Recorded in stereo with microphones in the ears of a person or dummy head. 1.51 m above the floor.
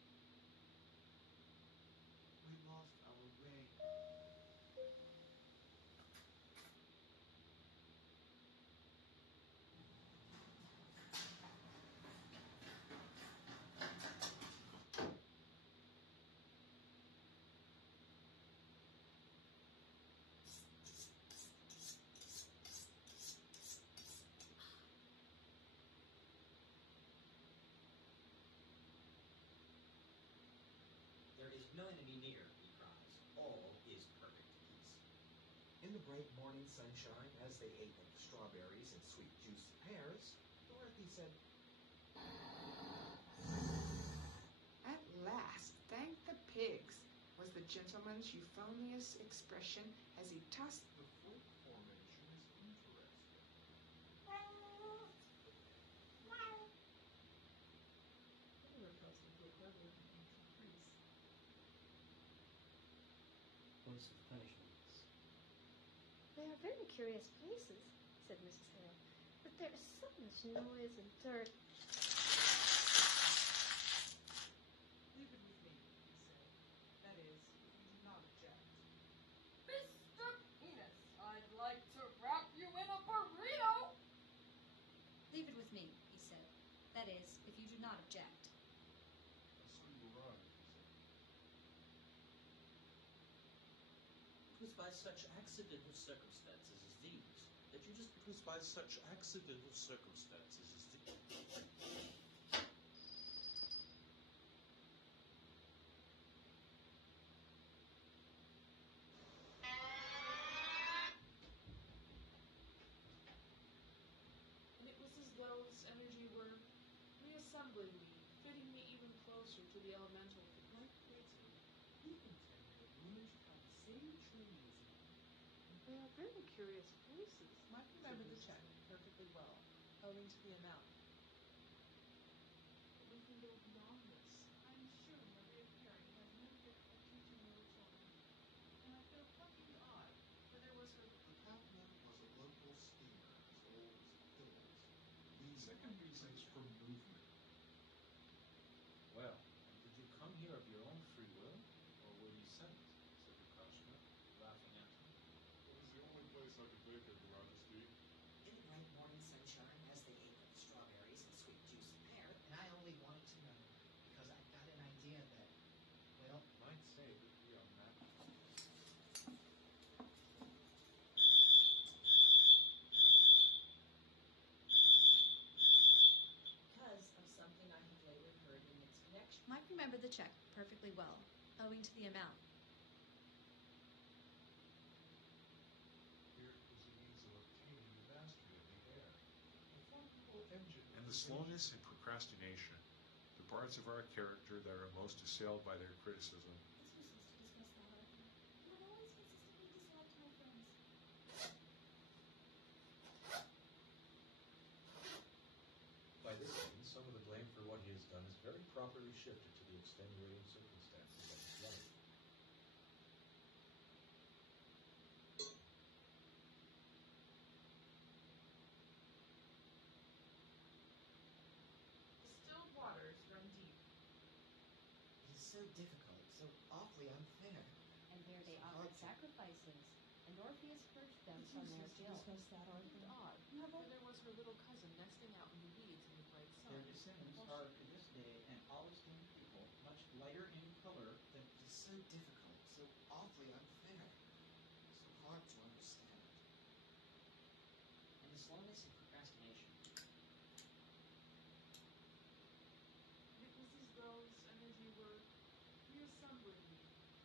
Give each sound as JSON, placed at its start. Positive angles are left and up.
{"t": 2.4, "sound": "a man speaking", "side_deg": 70, "distance_m": 2.0}
{"t": 3.8, "sound": "a chime", "side_deg": -30, "distance_m": 1.0}
{"t": 9.7, "sound": "running footsteps", "side_deg": 30, "distance_m": 2.5}
{"t": 14.9, "sound": "a door slam", "side_deg": 80, "distance_m": 2.5}
{"t": 20.4, "sound": "cutlery clinking", "side_deg": 55, "distance_m": 2.0}
{"t": 24.6, "sound": "whispering", "side_deg": 70, "distance_m": 0.9}
{"t": 31.4, "sound": "a man speaking", "side_deg": 70, "distance_m": 2.5}
{"t": 35.8, "sound": "a man speaking", "side_deg": 10, "distance_m": 0.9}
{"t": 42.1, "sound": "snoring", "side_deg": 20, "distance_m": 1.3}
{"t": 44.8, "sound": "a woman speaking", "side_deg": -60, "distance_m": 0.8}
{"t": 50.9, "sound": "a man speaking", "side_deg": 90, "distance_m": 1.5}
{"t": 54.3, "sound": "a cat meowing", "side_deg": 10, "distance_m": 1.2}
{"t": 58.6, "sound": "a woman speaking", "side_deg": 70, "distance_m": 1.3}
{"t": 63.9, "sound": "a man speaking", "side_deg": -40, "distance_m": 0.8}
{"t": 66.4, "sound": "a woman speaking", "side_deg": 10, "distance_m": 0.6}
{"t": 70.5, "sound": "crumpling", "side_deg": 70, "distance_m": 0.7}
{"t": 75.1, "sound": "a woman speaking", "side_deg": 50, "distance_m": 0.7}
{"t": 79.7, "sound": "a shout", "side_deg": 0, "distance_m": 0.6}
{"t": 85.3, "sound": "a woman speaking", "side_deg": 60, "distance_m": 0.8}
{"t": 89.6, "sound": "a man speaking", "side_deg": 30, "distance_m": 1.5}
{"t": 94.5, "sound": "a man speaking", "side_deg": 80, "distance_m": 2.0}
{"t": 98.2, "sound": "a man speaking", "side_deg": 15, "distance_m": 0.8}
{"t": 101.1, "sound": "chopping", "side_deg": 40, "distance_m": 1.7}
{"t": 102.9, "sound": "an alarm", "side_deg": 35, "distance_m": 0.7}
{"t": 109.1, "sound": "an alarm", "side_deg": 5, "distance_m": 1.2}
{"t": 111.2, "sound": "running footsteps", "side_deg": -35, "distance_m": 1.8}
{"t": 114.8, "sound": "a woman speaking", "side_deg": 30, "distance_m": 1.1}
{"t": 120.7, "sound": "a woman speaking", "side_deg": 50, "distance_m": 1.3}
{"t": 125.9, "sound": "a woman speaking", "side_deg": -5, "distance_m": 0.6}
{"t": 127.7, "sound": "a woman speaking", "side_deg": 20, "distance_m": 0.8}
{"t": 133.0, "sound": "a woman speaking", "side_deg": 80, "distance_m": 2.5}
{"t": 134.6, "sound": "a woman speaking", "side_deg": 0, "distance_m": 1.8}
{"t": 139.6, "sound": "a woman speaking", "side_deg": 80, "distance_m": 3.0}
{"t": 141.2, "sound": "a man speaking", "side_deg": 70, "distance_m": 2.5}
{"t": 145.5, "sound": "a man speaking", "side_deg": 10, "distance_m": 1.7}
{"t": 149.1, "sound": "a man speaking", "side_deg": 20, "distance_m": 1.8}
{"t": 155.7, "sound": "a man speaking", "side_deg": 35, "distance_m": 1.8}
{"t": 158.4, "sound": "a man speaking", "side_deg": 55, "distance_m": 2.0}
{"t": 162.4, "sound": "a man speaking", "side_deg": -5, "distance_m": 1.9}
{"t": 166.5, "sound": "a man speaking", "side_deg": 40, "distance_m": 0.9}
{"t": 168.0, "sound": "scissors", "side_deg": -10, "distance_m": 1.0}
{"t": 171.2, "sound": "a fire alarm", "side_deg": 20, "distance_m": 2.0}
{"t": 176.6, "sound": "a woman speaking", "side_deg": -30, "distance_m": 1.7}
{"t": 179.5, "sound": "a woman speaking", "side_deg": 60, "distance_m": 0.5}
{"t": 186.3, "sound": "a man speaking", "side_deg": 40, "distance_m": 2.0}
{"t": 190.9, "sound": "a man speaking", "side_deg": 70, "distance_m": 0.6}
{"t": 196.8, "sound": "a woman speaking", "side_deg": 80, "distance_m": 1.9}
{"t": 201.3, "sound": "a zipper", "side_deg": -50, "distance_m": 0.9}
{"t": 206.2, "sound": "a man speaking", "side_deg": 50, "distance_m": 2.0}
{"t": 211.1, "sound": "crumpling", "side_deg": 80, "distance_m": 2.5}
{"t": 215.4, "sound": "a cowbell", "side_deg": -20, "distance_m": 0.5}
{"t": 222.2, "sound": "a woman speaking", "side_deg": 85, "distance_m": 3.0}
{"t": 225.2, "sound": "a man speaking", "side_deg": -70, "distance_m": 0.7}
{"t": 228.1, "sound": "a woman speaking", "side_deg": -30, "distance_m": 0.8}
{"t": 231.4, "sound": "a woman speaking", "side_deg": -20, "distance_m": 0.8}
{"t": 232.8, "sound": "a woman speaking", "side_deg": 20, "distance_m": 0.7}
{"t": 236.7, "sound": "a man speaking", "side_deg": 15, "distance_m": 1.5}
{"t": 241.5, "sound": "a man speaking", "side_deg": 70, "distance_m": 1.3}
{"t": 248.2, "sound": "a man speaking", "side_deg": 30, "distance_m": 1.8}
{"t": 249.8, "sound": "crushing", "side_deg": 80, "distance_m": 1.1}
{"t": 253.3, "sound": "a woman speaking", "side_deg": 5, "distance_m": 2.5}